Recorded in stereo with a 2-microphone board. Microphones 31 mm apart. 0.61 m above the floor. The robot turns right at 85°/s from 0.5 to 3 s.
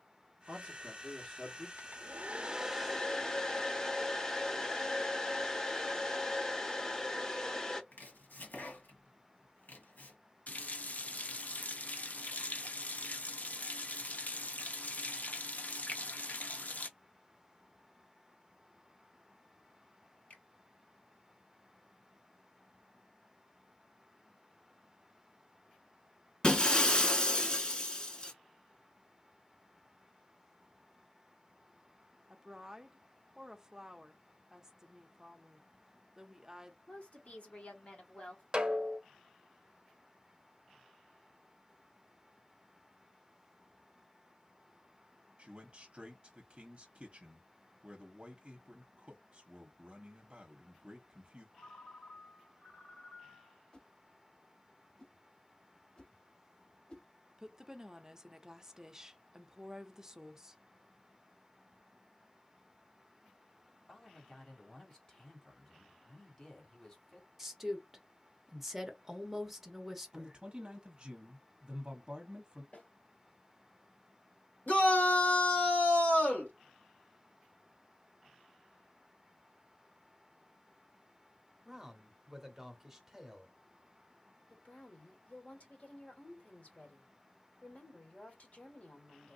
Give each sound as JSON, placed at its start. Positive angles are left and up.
{"t": 0.5, "sound": "a man speaking", "azimuth_deg": -75, "distance_m": 1.4}
{"t": 1.8, "sound": "a hair dryer", "azimuth_deg": -80, "distance_m": 0.6}
{"t": 7.9, "sound": "chopping", "side_deg": 75, "distance_m": 1.2}
{"t": 10.5, "sound": "a running tap", "side_deg": 60, "distance_m": 0.6}
{"t": 15.9, "sound": "a finger snap", "side_deg": 60, "distance_m": 0.9}
{"t": 20.3, "sound": "a finger snap", "side_deg": 65, "distance_m": 2.5}
{"t": 26.4, "sound": "breaking glass", "side_deg": 25, "distance_m": 0.9}
{"t": 32.3, "sound": "a woman speaking", "side_deg": -15, "distance_m": 0.6}
{"t": 36.9, "sound": "a woman speaking", "side_deg": 50, "distance_m": 1.9}
{"t": 38.5, "sound": "a snare drum", "side_deg": -25, "distance_m": 0.8}
{"t": 45.4, "sound": "a man speaking", "side_deg": -25, "distance_m": 0.9}
{"t": 51.6, "sound": "a ringtone", "side_deg": 70, "distance_m": 2.5}
{"t": 53.7, "sound": "a whoosh", "side_deg": 25, "distance_m": 0.8}
{"t": 57.4, "sound": "a woman speaking", "side_deg": -15, "distance_m": 0.6}
{"t": 63.9, "sound": "a man speaking", "side_deg": 25, "distance_m": 1.5}
{"t": 67.4, "sound": "a woman speaking", "side_deg": 0, "distance_m": 0.9}
{"t": 70.1, "sound": "a man speaking", "side_deg": -25, "distance_m": 1.0}
{"t": 72.7, "sound": "a snare drum", "side_deg": 55, "distance_m": 2.0}
{"t": 74.7, "sound": "a shout", "side_deg": 70, "distance_m": 2.0}
{"t": 81.7, "sound": "a man speaking", "side_deg": -10, "distance_m": 1.0}
{"t": 84.5, "sound": "a woman speaking", "side_deg": 55, "distance_m": 1.7}